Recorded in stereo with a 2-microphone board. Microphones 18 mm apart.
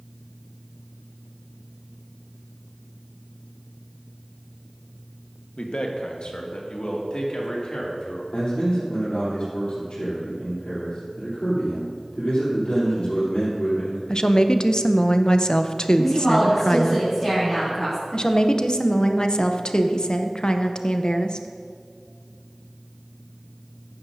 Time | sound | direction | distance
5.6 | a man speaking | 75° left (ahead or behind) | 1.2 m
8.3 | a man speaking | 60° left (ahead or behind) | 3.5 m
14.1 | a woman speaking | 45° left (ahead or behind) | 0.6 m
16.0 | a woman speaking | 10° left (ahead or behind) | 3.5 m
18.1 | a woman speaking | 50° left (ahead or behind) | 0.7 m